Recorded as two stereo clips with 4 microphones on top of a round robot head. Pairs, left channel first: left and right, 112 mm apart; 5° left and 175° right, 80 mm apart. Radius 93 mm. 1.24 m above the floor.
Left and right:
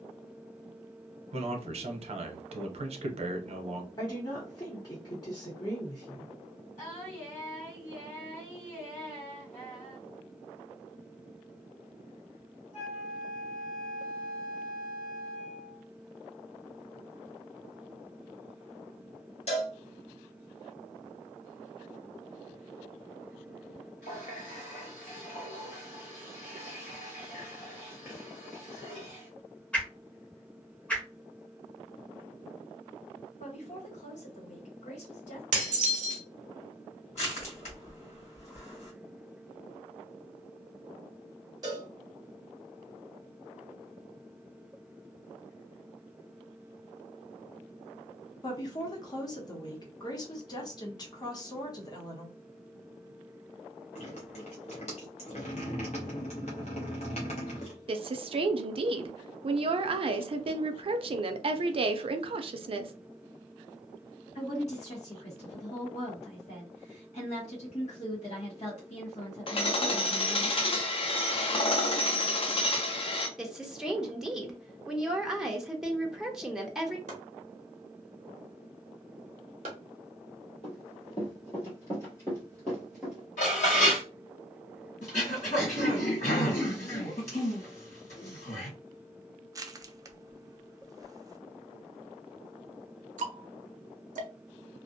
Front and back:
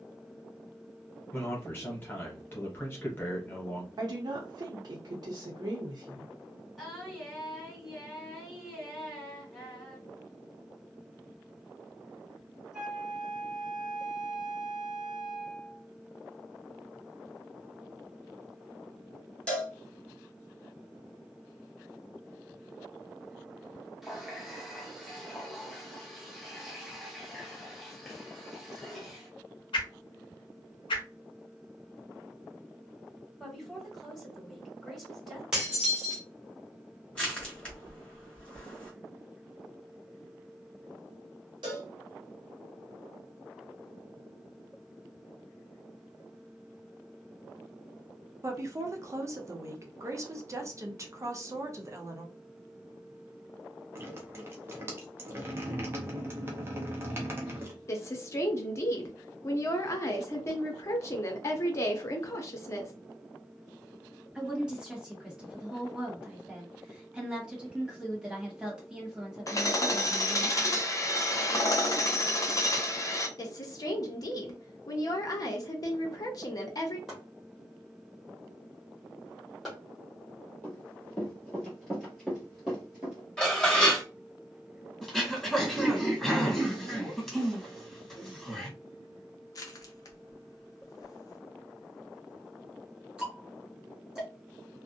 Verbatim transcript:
went on for some time, till the prince could bear it no longer. I do not think it could disagree with you. Oh yeah, yeah, yeah. But before the close of the week, Grace was deathly. But before the close of the week, Grace was destined to cross swords with Eleanor. This is strange indeed, when your eyes have been reproaching them every day for incautiousness. I wouldn't distress you, Crystal, for the whole world, I said, and left her to conclude that I had felt the influence of my own. This is strange indeed, when your eyes have been reproaching them every...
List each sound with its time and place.
1.3 s a man speaking: 65° right, 0.8 m
4.0 s a woman speaking: 150° left, 0.7 m
6.8 s singing: 95° left, 1.7 m
12.7 s a flute: 100° left, 1.1 m
19.5 s a cowbell: 80° left, 1.3 m
24.0 s a running tap: 95° left, 0.7 m
29.7 s a whoosh: 10° left, 0.7 m
33.4 s a woman speaking: 90° left, 1.4 m
35.5 s dishes clattering: 90° right, 0.5 m
37.1 s crushing: 75° left, 1.7 m
41.6 s a cowbell: 150° right, 0.5 m
48.4 s a woman speaking: 140° left, 0.8 m
54.0 s dripping: 130° left, 0.5 m
57.9 s a woman speaking: 55° right, 0.5 m
64.3 s a woman speaking: 105° left, 1.2 m
69.5 s hammering: 50° left, 0.6 m
73.4 s a woman speaking: 5° right, 0.6 m
77.1 s chopping: 85° right, 0.7 m
80.6 s running footsteps: 75° left, 1.7 m; by 83.3 s 135° right, 1.2 m
83.4 s dishes clattering: 85° left, 1.5 m
85.0 s throat clearing: 85° left, 1.9 m
89.5 s crushing: 35° right, 0.5 m
93.2 s ticking: 95° right, 0.5 m